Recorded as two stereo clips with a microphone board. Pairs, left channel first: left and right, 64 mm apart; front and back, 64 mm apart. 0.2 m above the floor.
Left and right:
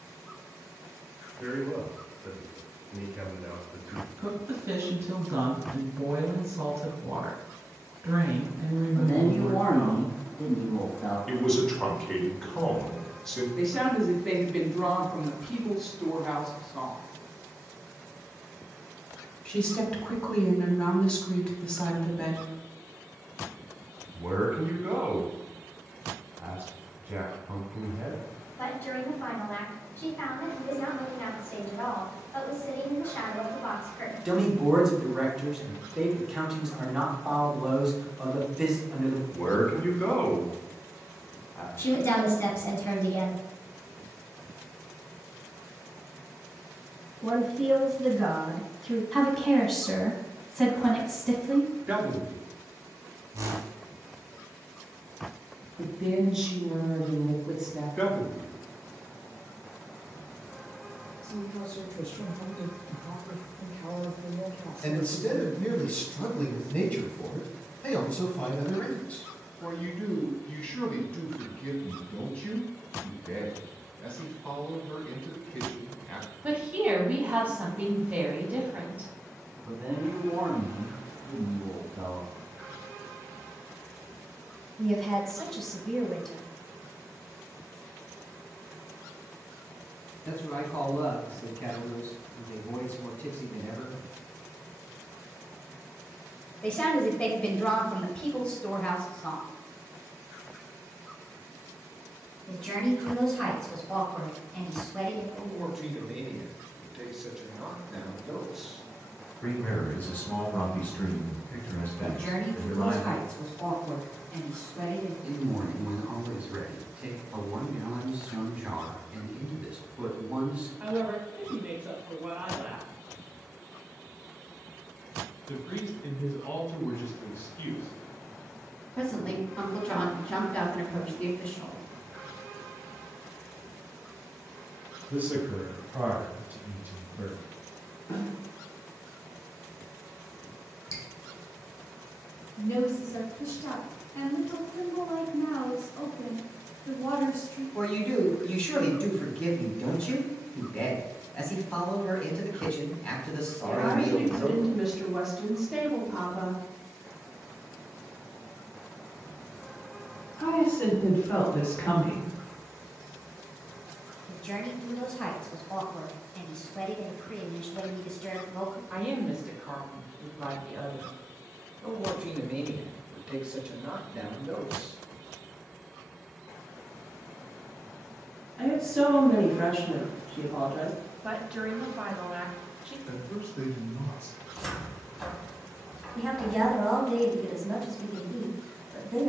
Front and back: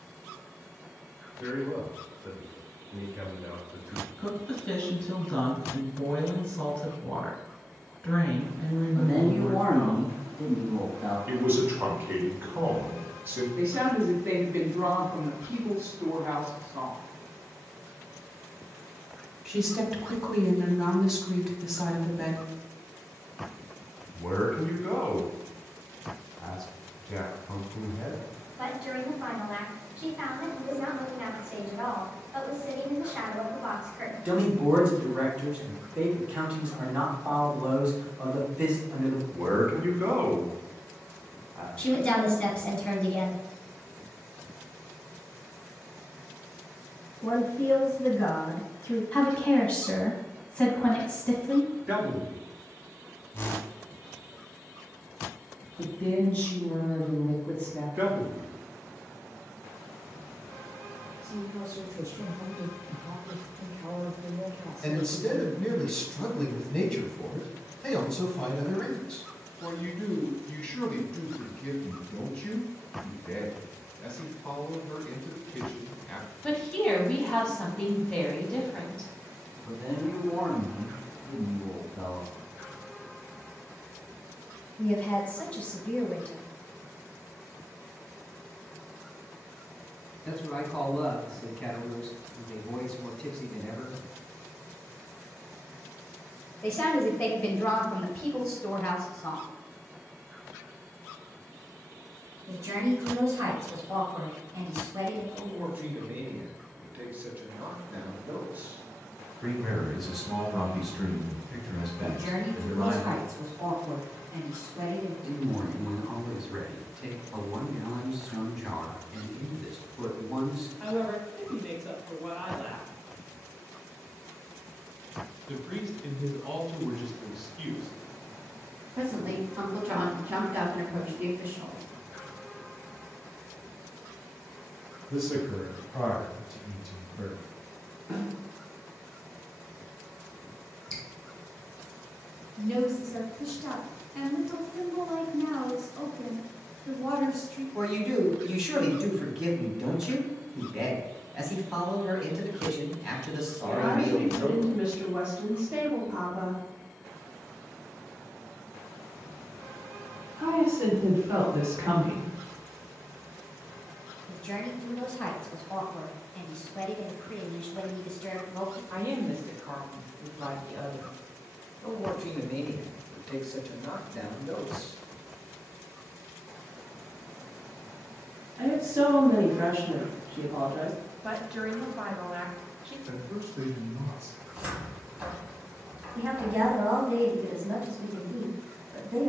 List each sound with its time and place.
1.4 s a man speaking: 150° right, 1.5 m
4.2 s a woman speaking: 70° right, 1.5 m
8.9 s a man speaking: 90° left, 1.9 m
11.3 s a man speaking: 170° left, 1.3 m
13.6 s a woman speaking: 175° left, 1.8 m
19.4 s a woman speaking: 115° left, 1.2 m
24.1 s a man speaking: 80° right, 1.4 m
28.6 s a woman speaking: 115° left, 2.0 m
34.2 s a man speaking: 155° right, 1.5 m
39.3 s a man speaking: 145° left, 1.3 m
41.8 s a woman speaking: 70° left, 1.9 m
47.2 s a woman speaking: 5° right, 1.1 m
49.1 s a woman speaking: 5° left, 1.2 m
51.9 s a man speaking: 135° right, 1.1 m
53.3 s a whoosh: 60° right, 0.8 m
55.8 s a woman speaking: 30° right, 1.6 m
58.0 s a man speaking: 150° left, 1.3 m
61.2 s a woman speaking: 145° left, 1.6 m
64.8 s a man speaking: 60° left, 1.2 m
69.6 s a man speaking: 45° left, 1.2 m
76.4 s a woman speaking: 65° right, 1.1 m
79.7 s a man speaking: 115° right, 1.6 m
84.8 s a woman speaking: 15° left, 1.0 m
90.2 s a man speaking: 75° left, 1.9 m
96.6 s a woman speaking: 55° left, 1.0 m
102.5 s a woman speaking: 170° left, 1.9 m
105.3 s a man speaking: 165° right, 1.1 m
109.4 s a man speaking: 95° left, 1.1 m
112.0 s a woman speaking: 145° left, 1.9 m
115.2 s a man speaking: 115° right, 1.2 m
120.8 s a woman speaking: 100° right, 1.2 m
125.5 s a man speaking: 95° left, 1.3 m
128.9 s a woman speaking: 150° left, 1.4 m
135.1 s a man speaking: 100° right, 1.7 m
138.1 s a snare drum: 105° left, 2.0 m
140.9 s dripping: 80° left, 1.1 m
142.6 s a woman speaking: 95° left, 1.9 m
147.8 s a man speaking: 115° left, 1.3 m
153.6 s a woman speaking: 165° right, 1.3 m
160.4 s a woman speaking: 140° left, 1.9 m
164.3 s a woman speaking: 40° left, 1.0 m
168.9 s a woman speaking: 165° right, 1.7 m
171.8 s a man speaking: 80° right, 1.0 m
178.6 s a woman speaking: 165° left, 1.7 m
181.2 s a woman speaking: 130° right, 1.1 m
183.1 s a man speaking: 140° left, 1.8 m
184.4 s a cupboard door: 170° left, 1.0 m
186.2 s a woman speaking: straight behind, 1.4 m